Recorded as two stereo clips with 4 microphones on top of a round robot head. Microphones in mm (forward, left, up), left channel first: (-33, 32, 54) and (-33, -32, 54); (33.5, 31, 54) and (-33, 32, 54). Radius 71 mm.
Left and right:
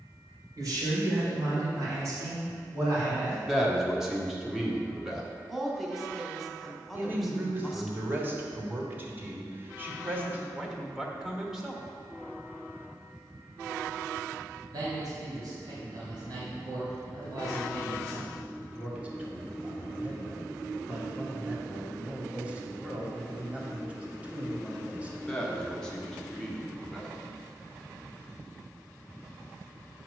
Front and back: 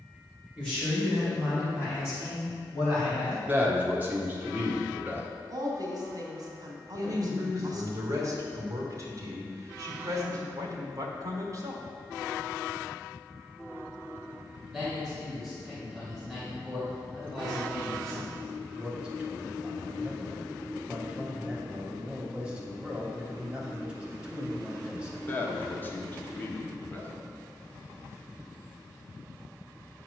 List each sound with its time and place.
0.6 s a man speaking: 80° right, 2 m; by 3.4 s 35° right, 3.5 m
3.5 s a man speaking: 165° right, 1.3 m
5.5 s a woman speaking: 175° right, 1.6 m
6.9 s a woman speaking: 140° right, 1.6 m
10.5 s a man speaking: 165° right, 1.4 m
14.7 s a man speaking: 85° right, 2.5 m
18.7 s a man speaking: 125° right, 1.4 m
25.3 s a man speaking: 25° left, 1.2 m